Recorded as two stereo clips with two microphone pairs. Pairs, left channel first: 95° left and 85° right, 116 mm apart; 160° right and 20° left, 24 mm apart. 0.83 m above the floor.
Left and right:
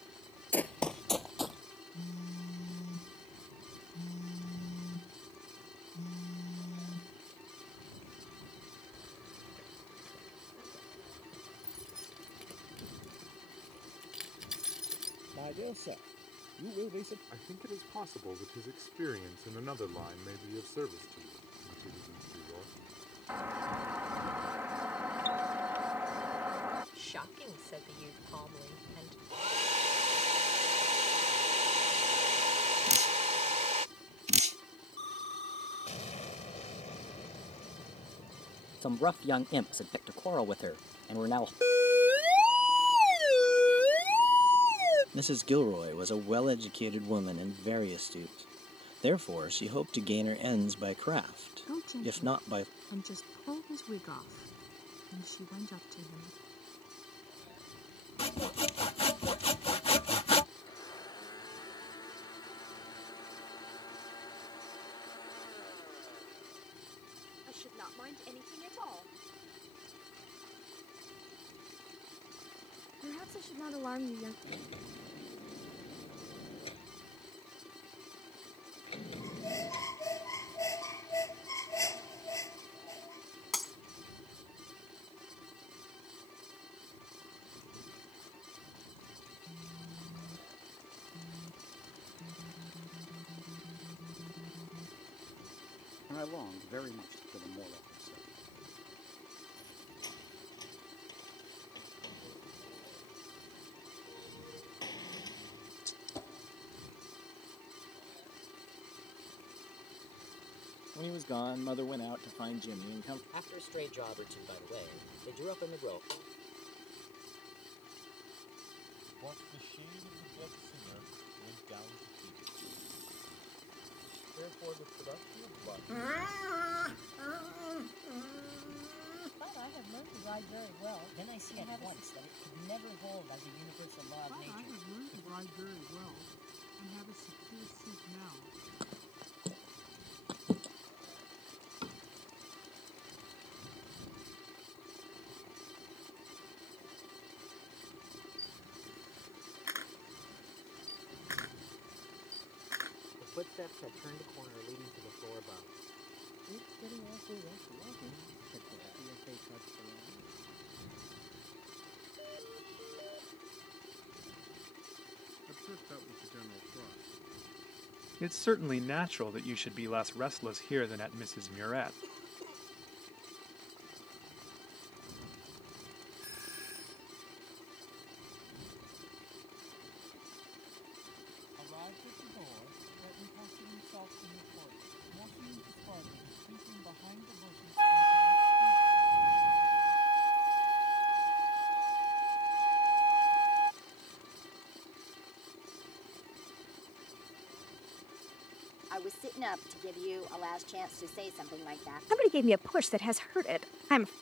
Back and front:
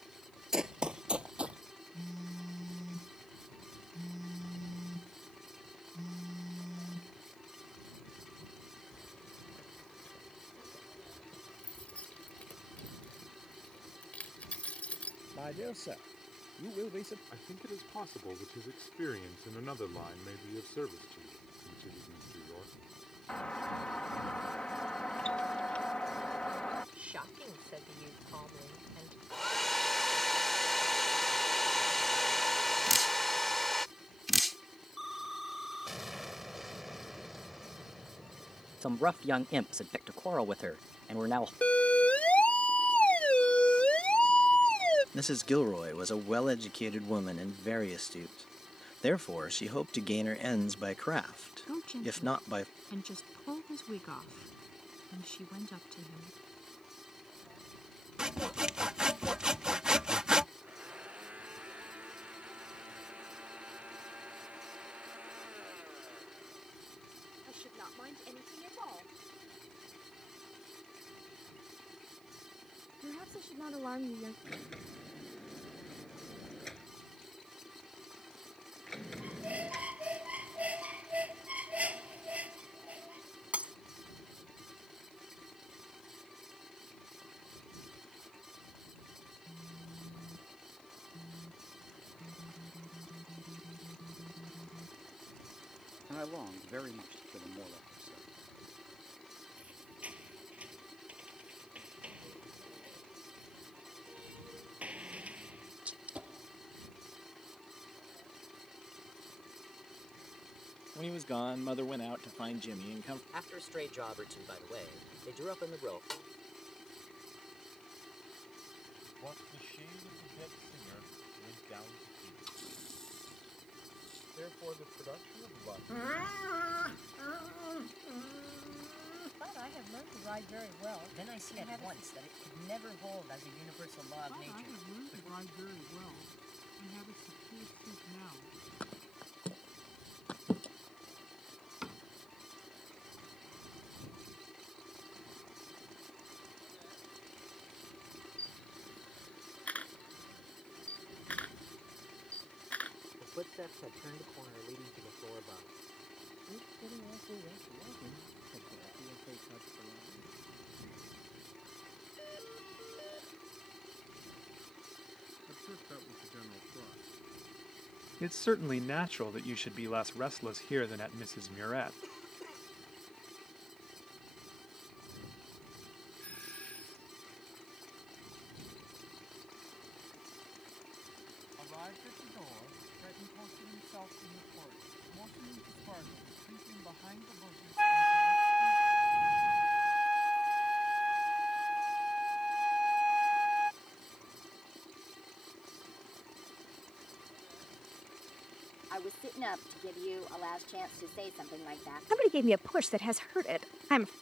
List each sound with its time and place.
0.5 s running footsteps: 40° left; by 1.6 s straight ahead
1.9 s a phone buzzing: 110° left
8.9 s keys jangling: 170° right
15.3 s a man speaking: 60° right
17.3 s a man speaking: 150° right
23.3 s a doorbell: 150° right
26.9 s a woman speaking: 5° left
29.3 s a hair dryer: 75° right
32.9 s dripping: 65° right
35.0 s an explosion: 105° left
38.8 s a man speaking: 65° left
41.6 s a siren: 150° right; by 45.0 s 160° left
45.1 s a man speaking: 90° right
51.7 s a woman speaking: 155° left
58.2 s sawing: 75° left
60.5 s a blender: 40° left
67.5 s a woman speaking: 5° right
73.0 s a woman speaking: 10° left
74.4 s a sliding door: 130° left
79.2 s a squeak: 30° left
83.5 s breaking glass: 5° left
89.3 s a phone buzzing: 150° right
96.1 s a man speaking: 35° left
99.6 s a squeak: 40° left
105.8 s a gunshot: 30° left
111.0 s a man speaking: 145° left
113.3 s a man speaking: 105° left
116.1 s a snare drum: 125° left
119.2 s a man speaking: 125° right
122.5 s a running tap: 85° right
124.4 s a man speaking: 50° left
125.9 s crying: 175° right
129.4 s a woman speaking: 50° left
131.1 s a man speaking: 115° left
134.3 s a woman speaking: 150° right
138.8 s a thud: 125° right
141.8 s a cupboard door: 45° right
148.4 s a camera shutter: 150° right
153.2 s a man speaking: 20° left
156.5 s a man speaking: straight ahead
162.2 s a doorbell: 115° right
165.5 s a man speaking: 10° right
168.2 s a man speaking: 160° right
172.0 s a cough: 55° right
176.2 s a doorbell: 150° right
181.6 s a man speaking: 65° right
187.8 s a flute: 45° right
198.9 s a woman speaking: 170° right
202.1 s a woman speaking: 10° right